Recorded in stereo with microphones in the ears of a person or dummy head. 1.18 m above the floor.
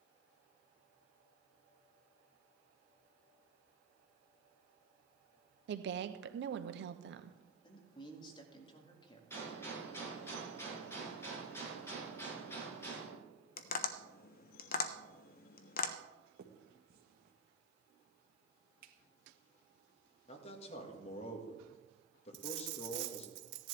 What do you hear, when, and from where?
5.7 s a woman speaking: 55° right (ahead or behind), 0.8 m
7.6 s a man speaking: 30° left (ahead or behind), 2 m
9.3 s a gunshot: 15° left (ahead or behind), 5.5 m
13.6 s tapping: 50° left (ahead or behind), 0.5 m
16.4 s a finger snap: 50° right (ahead or behind), 1.3 m
20.3 s a man speaking: 40° left (ahead or behind), 1.7 m
22.3 s a dropped coin: 65° right (ahead or behind), 1.3 m